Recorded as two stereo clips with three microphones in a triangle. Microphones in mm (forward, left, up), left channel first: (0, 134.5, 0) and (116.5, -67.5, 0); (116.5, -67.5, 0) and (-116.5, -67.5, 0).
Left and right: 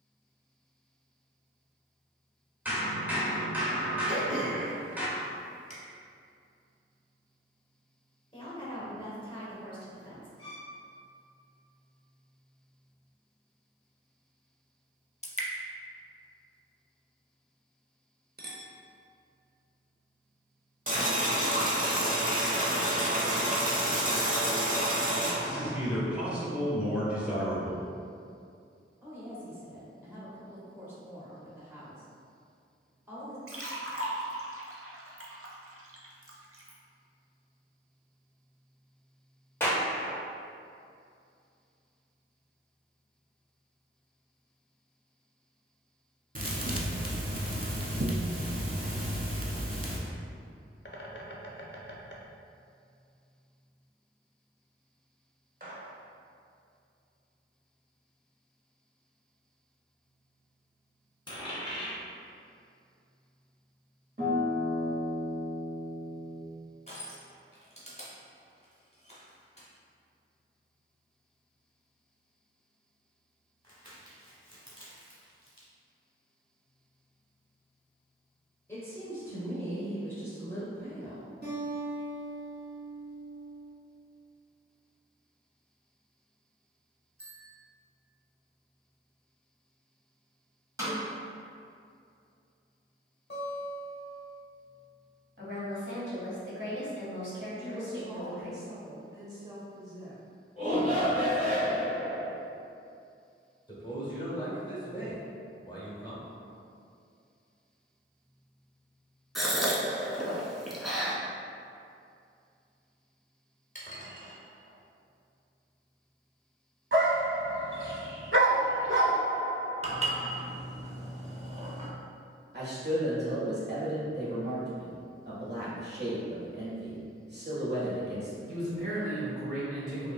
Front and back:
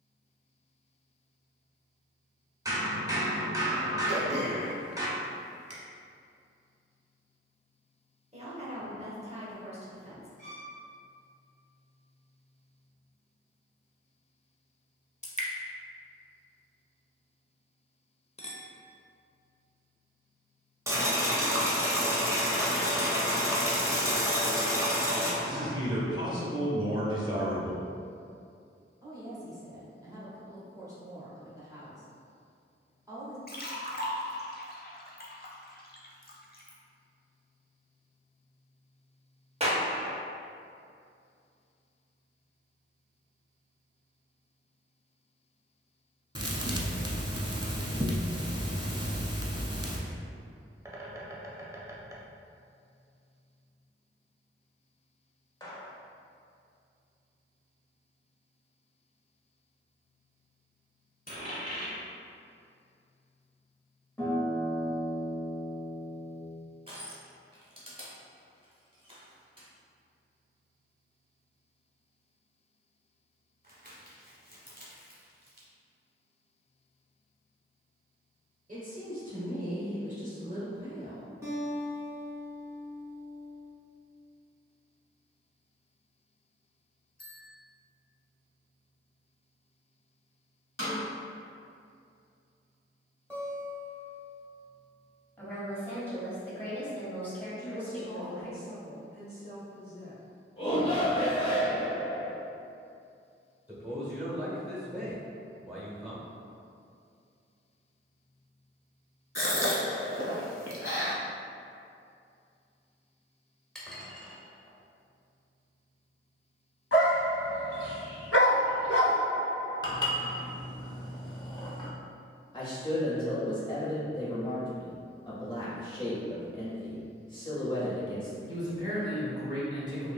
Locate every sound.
2.6 s hammering: 130° right, 1.0 m
4.1 s throat clearing: 120° right, 1.0 m
8.3 s a woman speaking: 160° left, 1.0 m
10.4 s a violin: 55° right, 1.2 m
15.2 s dripping: 55° left, 0.5 m
18.4 s a clink: 50° right, 0.6 m
20.9 s boiling: 105° right, 0.8 m
25.4 s a man speaking: 140° right, 0.8 m
29.0 s a woman speaking: 125° right, 1.1 m
33.5 s a splash: 50° right, 0.6 m
39.6 s a clap: 175° right, 0.9 m
46.4 s a thud: 110° right, 0.6 m
50.9 s a bird: 110° left, 0.6 m
55.6 s a gunshot: 65° right, 0.8 m
61.3 s a dropped coin: 50° left, 1.6 m
64.2 s a guitar: 75° right, 1.6 m
66.9 s crushing: 140° left, 1.1 m
73.6 s crumpling: 175° left, 1.1 m
78.7 s a woman speaking: 170° right, 1.5 m
81.4 s a guitar: 100° right, 1.7 m
87.2 s a bell: 50° right, 1.1 m
90.8 s a snare drum: 15° left, 1.8 m
93.3 s a guitar: 80° left, 1.2 m
95.4 s a woman speaking: 80° right, 1.8 m
97.6 s a woman speaking: 10° left, 1.7 m
100.6 s a shout: 60° left, 1.7 m
103.7 s a man speaking: 105° left, 1.1 m
109.3 s a gasp: 30° left, 0.8 m
113.8 s dishes clattering: 85° left, 0.8 m
116.9 s a dog barking: 20° right, 1.0 m
119.8 s dishes clattering: 50° right, 0.6 m
122.5 s a man speaking: 65° right, 1.4 m
128.5 s a man speaking: 110° right, 2.0 m